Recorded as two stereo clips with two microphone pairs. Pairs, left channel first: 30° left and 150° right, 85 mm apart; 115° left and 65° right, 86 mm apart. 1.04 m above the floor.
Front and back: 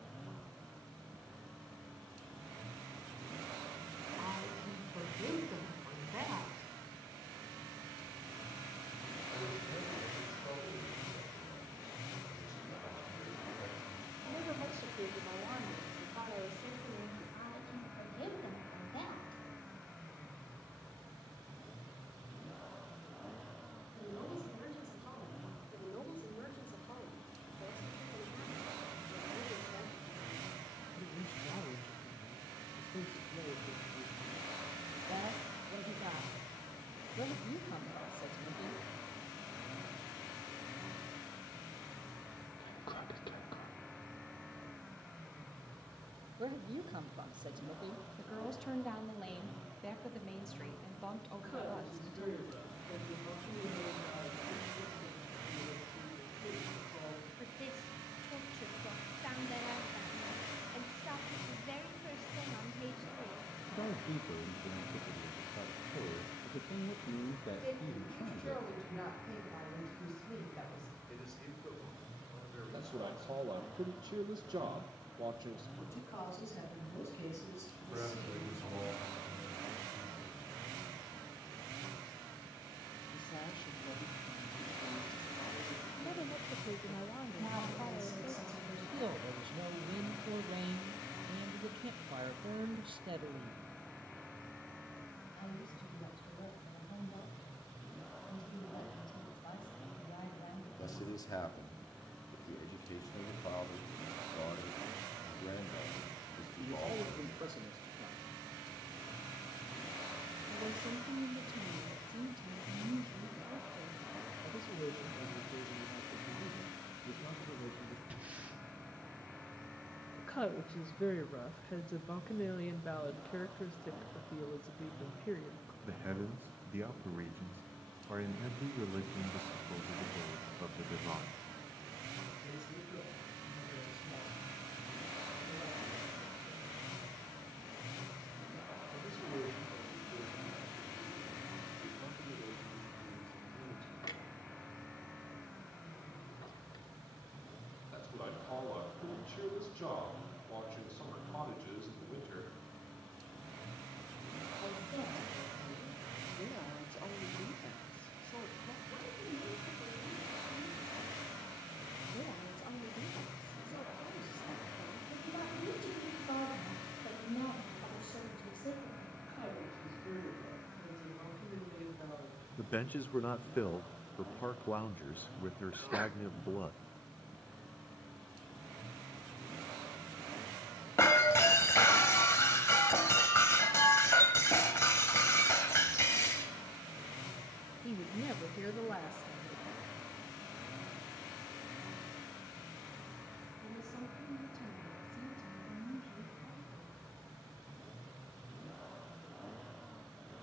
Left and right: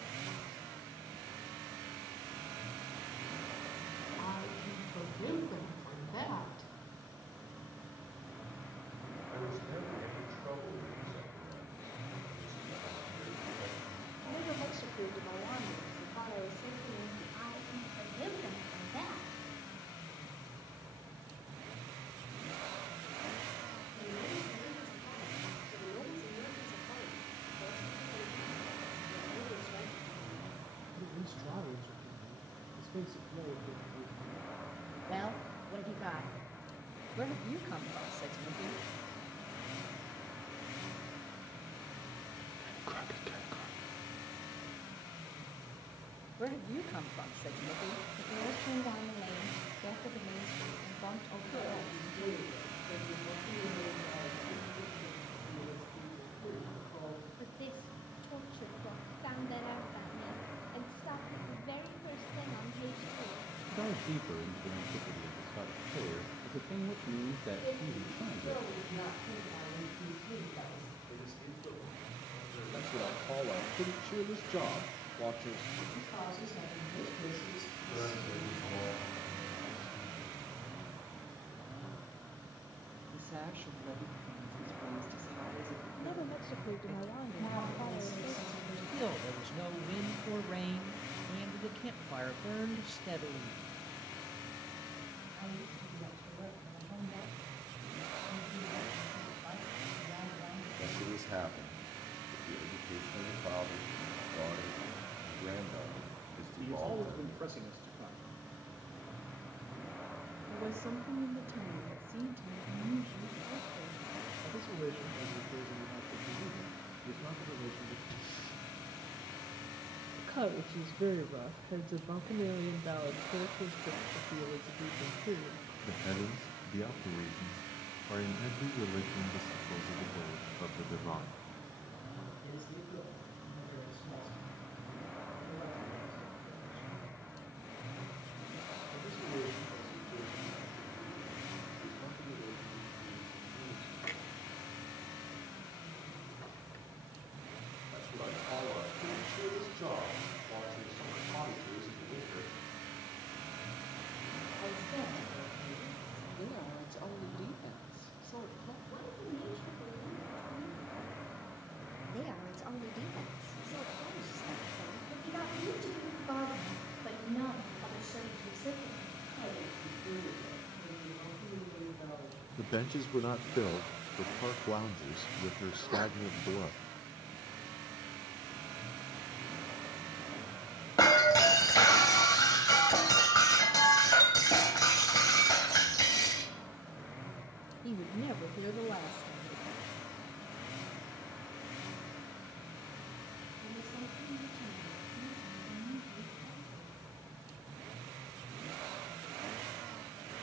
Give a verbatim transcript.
I can forgive them for that. There's never any trouble with something. I never executed my wandering. I thought I was saying I can forgive them for that. The nobles and merchants of Holland, to the nobles and merchants of Holland, at least try to entertain me. His face aglow with recognition. Well, what have you got? Where have you come from? Said Smoky. Where have you come from? Said Smoky. The girls turned down the lane back of the main street and bumped over the bumps. There's a Smoky and uh, Skinner Dixon in the street too. They're called. But this torture book found that out about me and stopped at the very first thing on page two. To dive deeper into the antiquity of the Scottish Terrier is a thing which means that if he who finds it did not think I was too sweet, that was in his sleep though. That's what I call a pretty cheerless job, watchers. The two causes have in most cases the same result. The sash of leaded peas was raised as high as it would go. Never execrated my wandering. Still, there was no wind or rain, and the campfire burned steadily. I used to do extra work for my home dog club, sweeping the wetlands with its bicycle to ride around the... Thus it has happened that the education of the father, daughter, and granddaughter has devolved. He has always been pressing us to come. There was something in the tone that seemed to me unusually playful. Now this relation, as it occurs in the act of removing, is not the relation between... The cut, which is very rough, has a bacchanalian ballad characteristic of the Elizabethan period. The heavens, the upper regions, are in every religion the supposed abode of the divine. It is the equivalent, on a very small scale, of a weapon of exhortation. Now this relation, as it occurs in the act of removing, is not the relation which creates unity. That's what I call a pretty cheerless job, watching summer cottages in the winter. I said there were meetings. Yeah, it's only defense, so it flows. What is the nature of the link between them? They are its only defense, so it flows like a thing. But you got leave to do with the gardener, but none with other servants who sleep with him. The cut, which is very rough, has a bacchanalian ballad. The benches were not filled for park loungers with their stagnant blood. He would never hear the last of it. There was something in the tone that seemed to me unusually playful.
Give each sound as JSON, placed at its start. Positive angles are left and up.
{"t": 4.2, "sound": "a woman speaking", "azimuth_deg": 145, "distance_m": 3.5}
{"t": 9.3, "sound": "a man speaking", "azimuth_deg": -15, "distance_m": 7.0}
{"t": 14.2, "sound": "a woman speaking", "azimuth_deg": 155, "distance_m": 2.5}
{"t": 17.3, "sound": "a woman speaking", "azimuth_deg": 20, "distance_m": 4.5}
{"t": 23.9, "sound": "a woman speaking", "azimuth_deg": 120, "distance_m": 8.5}
{"t": 25.7, "sound": "a woman speaking", "azimuth_deg": 100, "distance_m": 4.0}
{"t": 30.9, "sound": "a man speaking", "azimuth_deg": -35, "distance_m": 1.2}
{"t": 35.1, "sound": "a woman speaking", "azimuth_deg": -150, "distance_m": 1.1}
{"t": 37.2, "sound": "a woman speaking", "azimuth_deg": 30, "distance_m": 1.2}
{"t": 42.6, "sound": "whispering", "azimuth_deg": 25, "distance_m": 1.2}
{"t": 46.4, "sound": "a woman speaking", "azimuth_deg": -175, "distance_m": 1.0}
{"t": 48.2, "sound": "a woman speaking", "azimuth_deg": 115, "distance_m": 1.6}
{"t": 51.3, "sound": "a woman speaking", "azimuth_deg": 115, "distance_m": 8.5}
{"t": 57.4, "sound": "a woman speaking", "azimuth_deg": 115, "distance_m": 1.4}
{"t": 63.7, "sound": "a man speaking", "azimuth_deg": 25, "distance_m": 1.0}
{"t": 67.6, "sound": "a woman speaking", "azimuth_deg": 115, "distance_m": 6.0}
{"t": 71.1, "sound": "a man speaking", "azimuth_deg": 115, "distance_m": 4.5}
{"t": 72.7, "sound": "a man speaking", "azimuth_deg": -165, "distance_m": 1.3}
{"t": 75.8, "sound": "a man speaking", "azimuth_deg": 90, "distance_m": 9.0}
{"t": 77.9, "sound": "a man speaking", "azimuth_deg": 150, "distance_m": 3.0}
{"t": 83.1, "sound": "a woman speaking", "azimuth_deg": 5, "distance_m": 1.5}
{"t": 86.0, "sound": "a woman speaking", "azimuth_deg": 100, "distance_m": 0.5}
{"t": 87.4, "sound": "a woman speaking", "azimuth_deg": 110, "distance_m": 5.5}
{"t": 88.9, "sound": "a man speaking", "azimuth_deg": -155, "distance_m": 0.9}
{"t": 95.4, "sound": "a woman speaking", "azimuth_deg": 5, "distance_m": 5.5}
{"t": 100.8, "sound": "a man speaking", "azimuth_deg": -10, "distance_m": 1.7}
{"t": 106.6, "sound": "a man speaking", "azimuth_deg": -100, "distance_m": 1.9}
{"t": 110.5, "sound": "a woman speaking", "azimuth_deg": -125, "distance_m": 1.5}
{"t": 114.4, "sound": "a man speaking", "azimuth_deg": 10, "distance_m": 1.4}
{"t": 118.1, "sound": "breathing", "azimuth_deg": 140, "distance_m": 1.7}
{"t": 120.2, "sound": "a woman speaking", "azimuth_deg": -50, "distance_m": 0.7}
{"t": 125.8, "sound": "a man speaking", "azimuth_deg": 155, "distance_m": 1.2}
{"t": 132.4, "sound": "a man speaking", "azimuth_deg": 130, "distance_m": 7.5}
{"t": 138.9, "sound": "a man speaking", "azimuth_deg": 110, "distance_m": 4.0}
{"t": 144.0, "sound": "a clunk", "azimuth_deg": 65, "distance_m": 1.1}
{"t": 147.9, "sound": "a man speaking", "azimuth_deg": -40, "distance_m": 7.5}
{"t": 154.6, "sound": "a woman speaking", "azimuth_deg": 40, "distance_m": 4.0}
{"t": 156.4, "sound": "a woman speaking", "azimuth_deg": 105, "distance_m": 1.9}
{"t": 158.9, "sound": "a woman speaking", "azimuth_deg": 125, "distance_m": 5.0}
{"t": 162.1, "sound": "a woman speaking", "azimuth_deg": 30, "distance_m": 2.0}
{"t": 165.1, "sound": "a woman speaking", "azimuth_deg": 35, "distance_m": 4.0}
{"t": 169.2, "sound": "a woman speaking", "azimuth_deg": 110, "distance_m": 8.5}
{"t": 172.6, "sound": "a man speaking", "azimuth_deg": 100, "distance_m": 0.6}
{"t": 175.7, "sound": "a sneeze", "azimuth_deg": -80, "distance_m": 0.7}
{"t": 181.0, "sound": "breaking glass", "azimuth_deg": 85, "distance_m": 1.3}
{"t": 187.8, "sound": "a woman speaking", "azimuth_deg": 110, "distance_m": 1.0}
{"t": 193.6, "sound": "a woman speaking", "azimuth_deg": -50, "distance_m": 7.5}